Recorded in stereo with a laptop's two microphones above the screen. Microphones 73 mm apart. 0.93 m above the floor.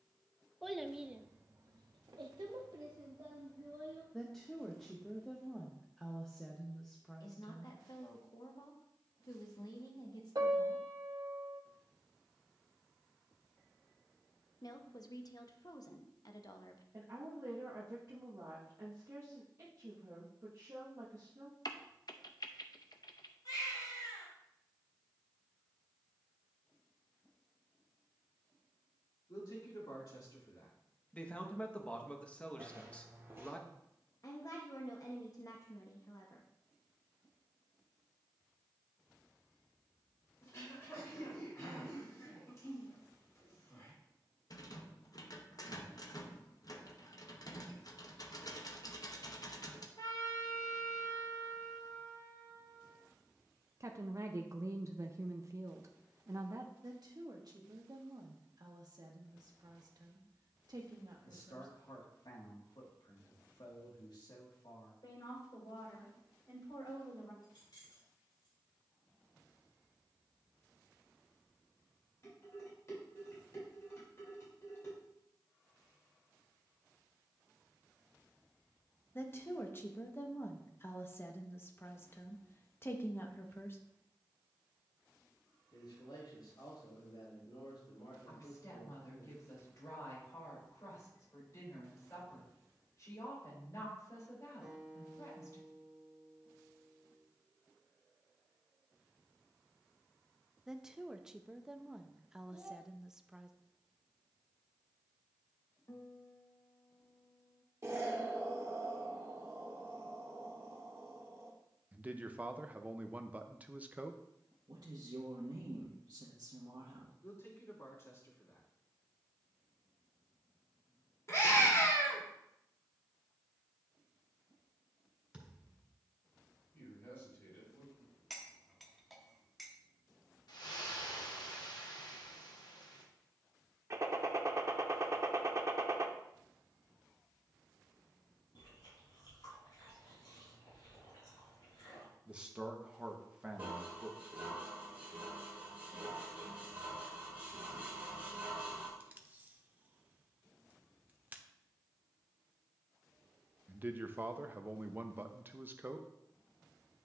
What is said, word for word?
Hola, miren. Estamos presentando... Then two are cheaper than one, Alice said in the surprise Is not tone. that fellow Corvo, who is leaning against the wall? Milk was retailed frozen at a dollar. An hour later, our victim arrived, and scarce an inch of her but shone like a snow... We'll take you to Barchester for that. They found him at the bottom of the cellar steps. Li I'm glad you are no enemy to matrimony, however. Captain Wragge gleaned the human field, and on that... Then two are cheaper than one, Alice said in a surprised tone, taking up the Stark-Heart found footprint of foe who so far... Drain off the water and pour over the rice. Then two are cheaper than one, Alice said in a surprised tone, taking out her purse. It is fallacious also in that it ignores the market... My stepmother gives us dry, hard crusts for dinner and supper. She often knocks us about and threatens to... Then two are cheaper than one, Alice said in a surprised... Did your father have only one button to his coat? What is your name? Said Sir Marhaus. We'll take you to Barchester for that. You hesitated. The Stark-Heart found footprint. Did your father have only one button to his coat?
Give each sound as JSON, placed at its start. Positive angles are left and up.
{"t": 0.6, "sound": "a child speaking", "side_deg": 5, "distance_m": 0.9}
{"t": 4.1, "sound": "a woman speaking", "side_deg": 5, "distance_m": 0.6}
{"t": 7.2, "sound": "a woman speaking", "side_deg": 65, "distance_m": 1.4}
{"t": 10.3, "sound": "a piano", "side_deg": -65, "distance_m": 1.0}
{"t": 14.6, "sound": "a woman speaking", "side_deg": 60, "distance_m": 0.9}
{"t": 16.9, "sound": "a woman speaking", "side_deg": -45, "distance_m": 1.3}
{"t": 21.6, "sound": "a crack", "side_deg": 65, "distance_m": 0.5}
{"t": 23.4, "sound": "a baby crying", "side_deg": 75, "distance_m": 4.0}
{"t": 29.3, "sound": "a man speaking", "side_deg": 65, "distance_m": 2.0}
{"t": 31.1, "sound": "a man speaking", "side_deg": 20, "distance_m": 1.1}
{"t": 32.6, "sound": "footsteps", "side_deg": -35, "distance_m": 1.4}
{"t": 34.2, "sound": "a woman speaking", "side_deg": 55, "distance_m": 0.9}
{"t": 40.4, "sound": "throat clearing", "side_deg": 40, "distance_m": 4.0}
{"t": 44.5, "sound": "a rattle", "side_deg": 55, "distance_m": 0.7}
{"t": 50.0, "sound": "a trumpet", "side_deg": 75, "distance_m": 3.5}
{"t": 53.8, "sound": "a woman speaking", "side_deg": -40, "distance_m": 0.6}
{"t": 56.8, "sound": "a woman speaking", "side_deg": -60, "distance_m": 1.4}
{"t": 61.2, "sound": "a man speaking", "side_deg": 75, "distance_m": 1.7}
{"t": 65.0, "sound": "a woman speaking", "side_deg": 80, "distance_m": 4.0}
{"t": 67.4, "sound": "keys jangling", "side_deg": 80, "distance_m": 3.0}
{"t": 72.2, "sound": "dishes clattering", "side_deg": 45, "distance_m": 3.5}
{"t": 79.2, "sound": "a woman speaking", "side_deg": 35, "distance_m": 1.1}
{"t": 85.7, "sound": "a man speaking", "side_deg": 80, "distance_m": 4.0}
{"t": 88.3, "sound": "a woman speaking", "side_deg": 50, "distance_m": 3.0}
{"t": 94.6, "sound": "a guitar", "side_deg": -10, "distance_m": 1.9}
{"t": 100.7, "sound": "a woman speaking", "side_deg": -5, "distance_m": 0.7}
{"t": 102.5, "sound": "a child speaking", "side_deg": -25, "distance_m": 1.4}
{"t": 105.9, "sound": "a guitar", "side_deg": 50, "distance_m": 1.6}
{"t": 107.8, "sound": "an explosion", "side_deg": -40, "distance_m": 1.2}
{"t": 111.9, "sound": "a man speaking", "side_deg": -20, "distance_m": 0.5}
{"t": 114.7, "sound": "a woman speaking", "side_deg": -60, "distance_m": 1.3}
{"t": 117.2, "sound": "a man speaking", "side_deg": 40, "distance_m": 2.5}
{"t": 121.3, "sound": "a scream", "side_deg": 45, "distance_m": 3.0}
{"t": 125.3, "sound": "a thud", "side_deg": -15, "distance_m": 2.5}
{"t": 126.7, "sound": "a man speaking", "side_deg": 35, "distance_m": 4.5}
{"t": 128.3, "sound": "cutlery clinking", "side_deg": 0, "distance_m": 0.7}
{"t": 130.5, "sound": "a splash", "side_deg": 70, "distance_m": 1.1}
{"t": 133.9, "sound": "a gunshot", "side_deg": -45, "distance_m": 0.6}
{"t": 138.6, "sound": "chewing", "side_deg": 75, "distance_m": 3.5}
{"t": 142.2, "sound": "a man speaking", "side_deg": -15, "distance_m": 0.8}
{"t": 143.6, "sound": "dishes clattering", "side_deg": -25, "distance_m": 2.0}
{"t": 149.0, "sound": "tape being pulled", "side_deg": -25, "distance_m": 0.8}
{"t": 153.7, "sound": "a man speaking", "side_deg": -25, "distance_m": 0.7}